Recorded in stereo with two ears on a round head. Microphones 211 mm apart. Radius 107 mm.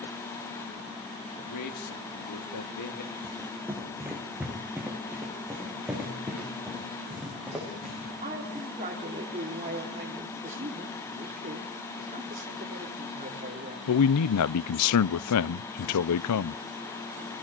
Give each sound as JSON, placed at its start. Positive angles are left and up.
{"t": 1.4, "sound": "a man speaking", "side_deg": 85, "distance_m": 3.0}
{"t": 3.2, "sound": "running footsteps", "side_deg": -10, "distance_m": 5.5}
{"t": 8.2, "sound": "a woman speaking", "side_deg": -30, "distance_m": 5.0}
{"t": 10.4, "sound": "a man speaking", "side_deg": -35, "distance_m": 5.0}
{"t": 13.9, "sound": "a man speaking", "side_deg": 75, "distance_m": 0.7}